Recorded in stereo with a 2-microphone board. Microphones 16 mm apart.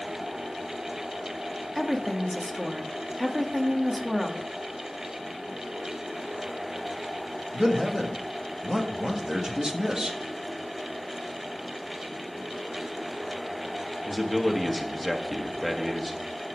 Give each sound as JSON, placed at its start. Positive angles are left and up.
{"t": 1.8, "sound": "a woman speaking", "side_deg": 5, "distance_m": 1.4}
{"t": 7.5, "sound": "a man speaking", "side_deg": -40, "distance_m": 1.5}
{"t": 14.1, "sound": "a man speaking", "side_deg": -5, "distance_m": 1.6}